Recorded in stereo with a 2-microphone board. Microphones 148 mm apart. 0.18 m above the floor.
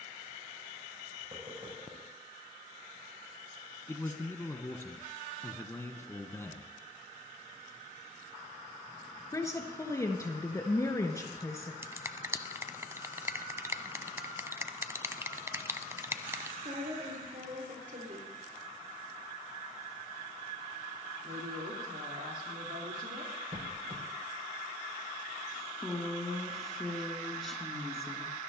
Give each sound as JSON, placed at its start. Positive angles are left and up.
{"t": 1.2, "sound": "tapping", "side_deg": -35, "distance_m": 8.0}
{"t": 3.9, "sound": "a man speaking", "side_deg": 20, "distance_m": 1.5}
{"t": 9.3, "sound": "a woman speaking", "side_deg": 20, "distance_m": 2.0}
{"t": 11.8, "sound": "a finger snap", "side_deg": -20, "distance_m": 0.8}
{"t": 16.6, "sound": "a woman speaking", "side_deg": -65, "distance_m": 3.5}
{"t": 21.2, "sound": "a woman speaking", "side_deg": -80, "distance_m": 5.0}
{"t": 23.5, "sound": "a squeak", "side_deg": -65, "distance_m": 3.0}
{"t": 25.5, "sound": "a woman speaking", "side_deg": 0, "distance_m": 2.5}